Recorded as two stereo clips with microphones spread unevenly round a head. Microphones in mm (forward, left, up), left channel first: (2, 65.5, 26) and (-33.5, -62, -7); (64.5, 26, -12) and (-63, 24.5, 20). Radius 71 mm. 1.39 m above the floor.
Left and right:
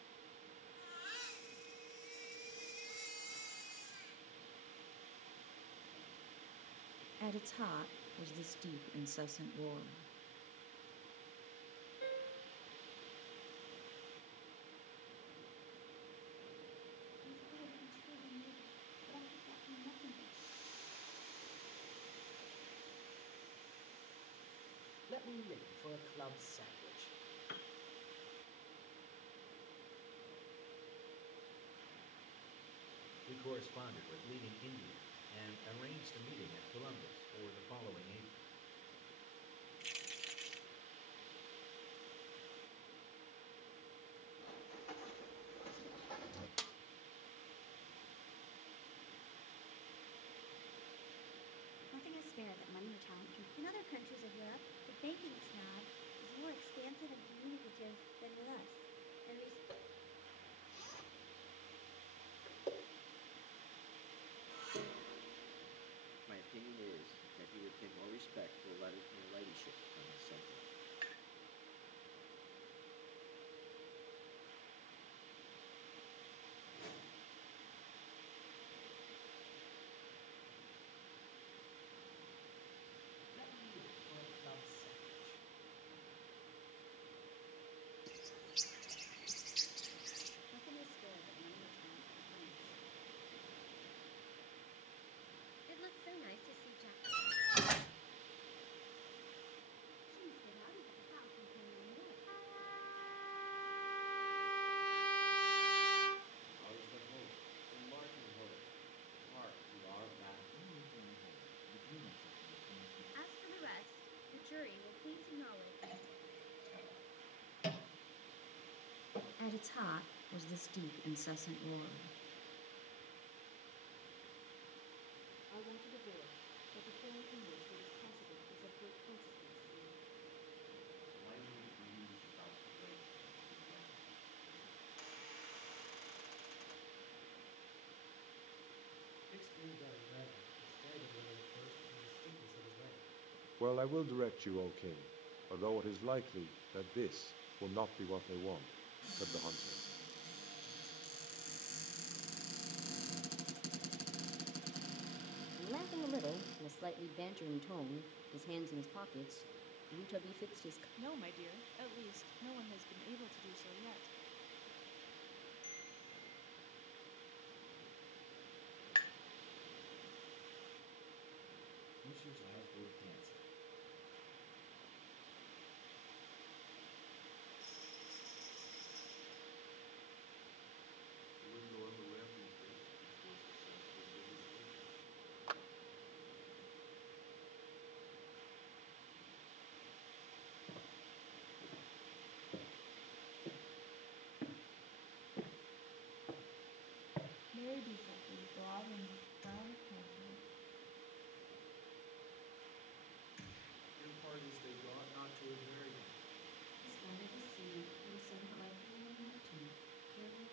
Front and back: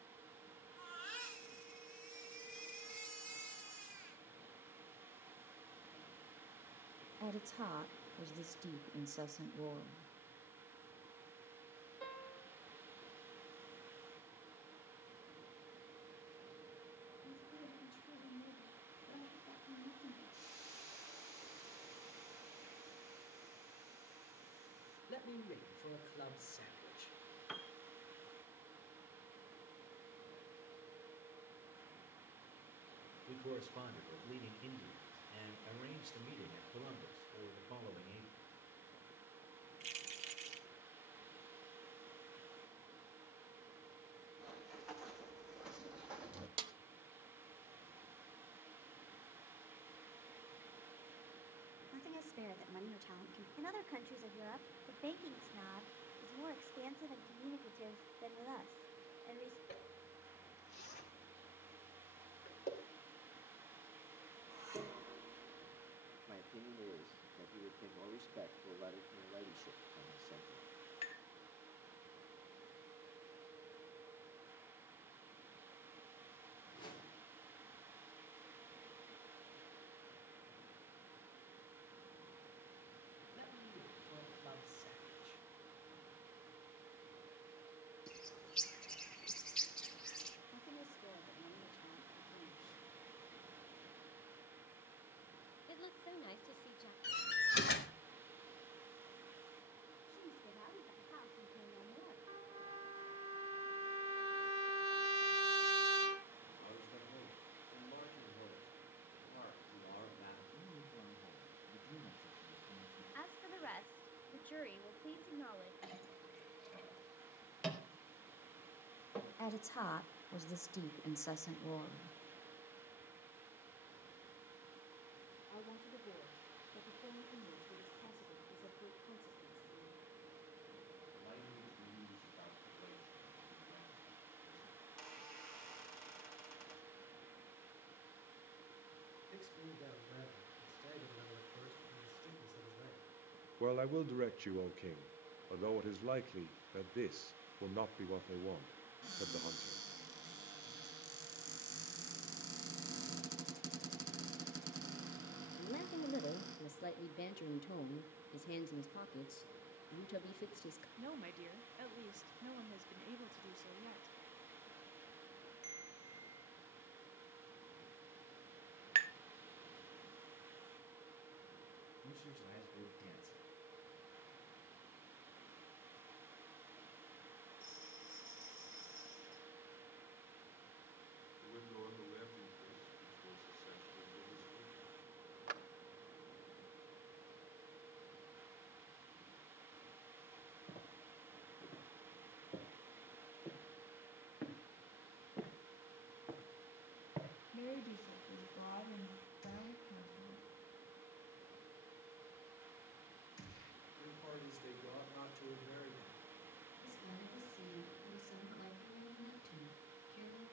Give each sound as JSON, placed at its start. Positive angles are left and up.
{"t": 0.7, "sound": "a baby crying", "azimuth_deg": 85, "distance_m": 5.5}
{"t": 7.2, "sound": "a woman speaking", "azimuth_deg": -105, "distance_m": 0.7}
{"t": 12.0, "sound": "a piano", "azimuth_deg": 85, "distance_m": 1.8}
{"t": 17.2, "sound": "a woman speaking", "azimuth_deg": 50, "distance_m": 7.5}
{"t": 20.3, "sound": "a hiss", "azimuth_deg": 70, "distance_m": 8.0}
{"t": 25.1, "sound": "a man speaking", "azimuth_deg": 5, "distance_m": 1.8}
{"t": 27.5, "sound": "a piano", "azimuth_deg": 85, "distance_m": 0.6}
{"t": 33.3, "sound": "a man speaking", "azimuth_deg": 130, "distance_m": 2.5}
{"t": 39.8, "sound": "keys jangling", "azimuth_deg": 165, "distance_m": 1.1}
{"t": 44.4, "sound": "running footsteps", "azimuth_deg": 95, "distance_m": 4.5}
{"t": 46.6, "sound": "a snare drum", "azimuth_deg": 155, "distance_m": 0.9}
{"t": 51.9, "sound": "a woman speaking", "azimuth_deg": 110, "distance_m": 1.9}
{"t": 53.6, "sound": "a woman speaking", "azimuth_deg": 105, "distance_m": 0.8}
{"t": 59.7, "sound": "a zipper", "azimuth_deg": 35, "distance_m": 2.5}
{"t": 64.5, "sound": "dishes clattering", "azimuth_deg": -115, "distance_m": 1.0}
{"t": 66.3, "sound": "a man speaking", "azimuth_deg": -120, "distance_m": 0.9}
{"t": 71.0, "sound": "tapping", "azimuth_deg": -40, "distance_m": 1.4}
{"t": 76.7, "sound": "a whoosh", "azimuth_deg": 60, "distance_m": 2.5}
{"t": 83.3, "sound": "a man speaking", "azimuth_deg": 100, "distance_m": 7.0}
{"t": 88.1, "sound": "a bird", "azimuth_deg": 115, "distance_m": 1.0}
{"t": 90.5, "sound": "a woman speaking", "azimuth_deg": 60, "distance_m": 2.5}
{"t": 95.7, "sound": "a woman speaking", "azimuth_deg": 60, "distance_m": 1.0}
{"t": 97.0, "sound": "a door slam", "azimuth_deg": -5, "distance_m": 1.5}
{"t": 100.1, "sound": "a woman speaking", "azimuth_deg": 70, "distance_m": 1.7}
{"t": 102.3, "sound": "a trumpet", "azimuth_deg": 120, "distance_m": 4.0}
{"t": 106.6, "sound": "a man speaking", "azimuth_deg": 35, "distance_m": 3.0}
{"t": 110.5, "sound": "a man speaking", "azimuth_deg": 75, "distance_m": 1.7}
{"t": 113.1, "sound": "a woman speaking", "azimuth_deg": 75, "distance_m": 0.8}
{"t": 115.8, "sound": "a clink", "azimuth_deg": 90, "distance_m": 3.5}
{"t": 119.4, "sound": "a woman speaking", "azimuth_deg": 70, "distance_m": 1.1}
{"t": 125.5, "sound": "a woman speaking", "azimuth_deg": 55, "distance_m": 2.0}
{"t": 131.2, "sound": "a man speaking", "azimuth_deg": 60, "distance_m": 7.0}
{"t": 134.8, "sound": "a squeak", "azimuth_deg": 85, "distance_m": 4.0}
{"t": 139.3, "sound": "a man speaking", "azimuth_deg": 120, "distance_m": 6.5}
{"t": 143.6, "sound": "a man speaking", "azimuth_deg": -170, "distance_m": 0.6}
{"t": 149.0, "sound": "a cupboard door", "azimuth_deg": 120, "distance_m": 6.0}
{"t": 155.6, "sound": "a woman speaking", "azimuth_deg": -20, "distance_m": 0.6}
{"t": 161.0, "sound": "a woman speaking", "azimuth_deg": -150, "distance_m": 0.7}
{"t": 165.6, "sound": "a bell", "azimuth_deg": 120, "distance_m": 6.5}
{"t": 168.9, "sound": "tapping", "azimuth_deg": 140, "distance_m": 0.6}
{"t": 172.0, "sound": "a man speaking", "azimuth_deg": 25, "distance_m": 9.5}
{"t": 177.6, "sound": "a bell", "azimuth_deg": 50, "distance_m": 8.5}
{"t": 181.4, "sound": "a man speaking", "azimuth_deg": 85, "distance_m": 4.5}
{"t": 185.5, "sound": "a clap", "azimuth_deg": -160, "distance_m": 0.8}
{"t": 190.7, "sound": "footsteps", "azimuth_deg": 60, "distance_m": 7.0}
{"t": 197.5, "sound": "a woman speaking", "azimuth_deg": 30, "distance_m": 2.0}
{"t": 199.4, "sound": "a gunshot", "azimuth_deg": 60, "distance_m": 7.5}
{"t": 204.0, "sound": "a man speaking", "azimuth_deg": 65, "distance_m": 5.5}
{"t": 206.8, "sound": "a woman speaking", "azimuth_deg": 25, "distance_m": 7.0}